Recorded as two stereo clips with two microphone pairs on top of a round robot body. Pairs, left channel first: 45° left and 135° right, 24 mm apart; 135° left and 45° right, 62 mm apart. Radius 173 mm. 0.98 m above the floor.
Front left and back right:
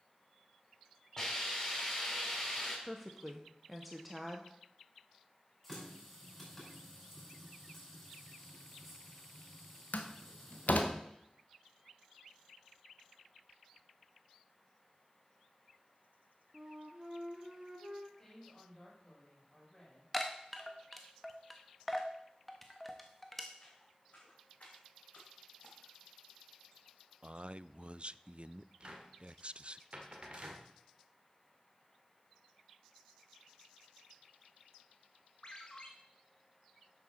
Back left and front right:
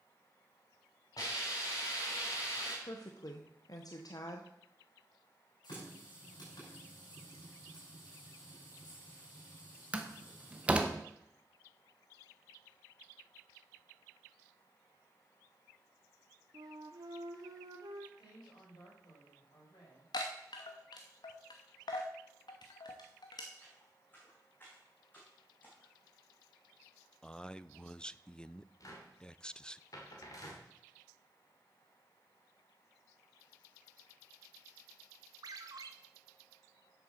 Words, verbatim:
Perfectly, answered Tad. Things on dark clothing are red. I was in ecstasy.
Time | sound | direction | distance
1.2 | a hiss | 105° left | 5.5 m
2.9 | a woman speaking | 130° left | 1.2 m
5.6 | a running tap | 125° left | 5.5 m
9.9 | a door slam | 25° left | 1.2 m
16.5 | a flute | 75° right | 0.7 m
18.2 | a woman speaking | 115° left | 6 m
20.1 | a chime | 125° left | 0.5 m
23.6 | footsteps | 75° left | 4 m
27.2 | a man speaking | 145° right | 0.5 m
28.8 | a cupboard door | 170° left | 1.6 m
35.4 | a ringtone | 15° right | 0.6 m